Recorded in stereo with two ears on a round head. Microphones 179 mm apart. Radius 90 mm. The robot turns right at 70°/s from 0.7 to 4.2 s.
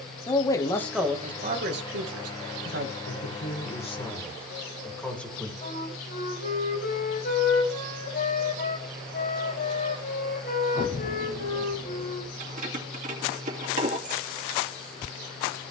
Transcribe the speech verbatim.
So wait, let's go with impoverished creatures. Type a peculiar sound or consequent.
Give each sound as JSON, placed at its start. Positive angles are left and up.
{"t": 0.3, "sound": "a man speaking", "azimuth_deg": 165, "distance_m": 1.7}
{"t": 3.0, "sound": "a woman speaking", "azimuth_deg": 90, "distance_m": 2.5}
{"t": 5.6, "sound": "a flute", "side_deg": 50, "distance_m": 6.0}
{"t": 12.4, "sound": "keys jangling", "side_deg": -40, "distance_m": 2.5}